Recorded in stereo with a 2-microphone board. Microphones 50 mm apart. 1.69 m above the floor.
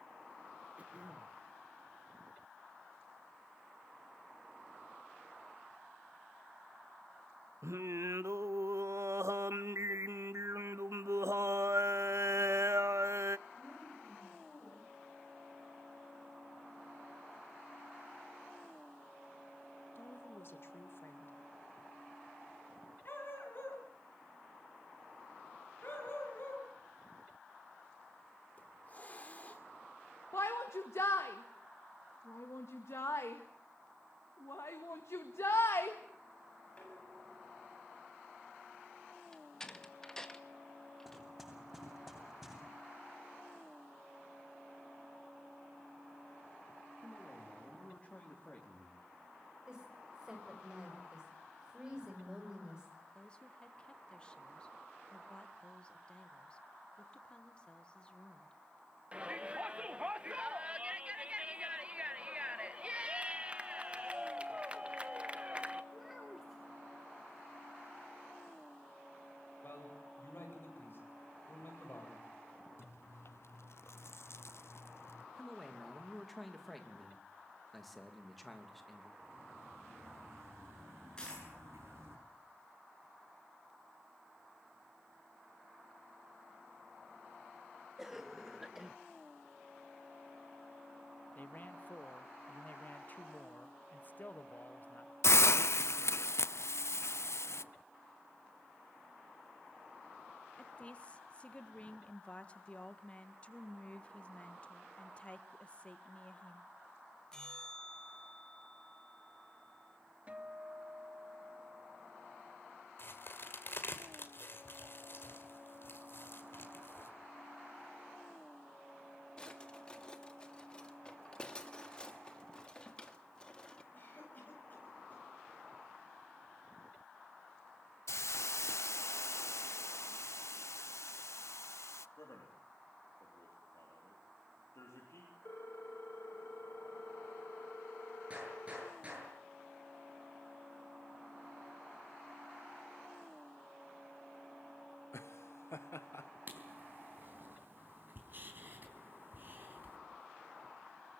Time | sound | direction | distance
0.8 | throat clearing | 30° right (ahead or behind) | 0.9 m
7.6 | singing | 80° right | 0.6 m
13.5 | a woman speaking | 60° left (ahead or behind) | 9.5 m
19.9 | a woman speaking | 50° left (ahead or behind) | 2.5 m
23.1 | a dog barking | 45° left (ahead or behind) | 7 m
28.6 | a hiss | 35° left (ahead or behind) | 2.5 m
30.3 | a shout | 75° left (ahead or behind) | 1.9 m
36.8 | dishes clattering | 25° left (ahead or behind) | 8 m
39.3 | a door slam | 10° left (ahead or behind) | 1.9 m
41.0 | knocking | 5° right (ahead or behind) | 7.5 m
47.0 | a man speaking | 20° left (ahead or behind) | 4 m
49.7 | a woman speaking | 15° right (ahead or behind) | 7 m
53.1 | a woman speaking | 20° left (ahead or behind) | 1.8 m
59.1 | a shout | 25° right (ahead or behind) | 1.5 m
65.9 | a child speaking | centre (ahead or behind) | 3 m
69.6 | a man speaking | 50° left (ahead or behind) | 9.5 m
72.8 | chewing | 65° left (ahead or behind) | 0.7 m
75.3 | a man speaking | 5° left (ahead or behind) | 3 m
79.2 | footsteps | 75° right (ahead or behind) | 8 m
81.2 | a dropped coin | 20° left (ahead or behind) | 9.5 m
88.0 | a cough | 10° right (ahead or behind) | 0.5 m
91.3 | a man speaking | 35° left (ahead or behind) | 1.2 m
95.2 | a hiss | 70° left (ahead or behind) | 0.6 m
100.6 | a woman speaking | 25° left (ahead or behind) | 1.6 m
107.3 | a bell | 15° left (ahead or behind) | 1.3 m
110.3 | a guitar | 30° right (ahead or behind) | 2 m
113.0 | a crack | 50° left (ahead or behind) | 3 m
119.4 | a drawer | 20° left (ahead or behind) | 1.8 m
123.9 | a cough | 40° left (ahead or behind) | 8.5 m
128.1 | a hiss | 75° left (ahead or behind) | 0.6 m
132.2 | a man speaking | 85° left | 4 m
135.4 | a ringtone | 65° left (ahead or behind) | 4 m
138.3 | a gunshot | 25° right (ahead or behind) | 9.5 m
145.1 | laughter | 65° left (ahead or behind) | 1.0 m
146.5 | writing | 45° right (ahead or behind) | 3.5 m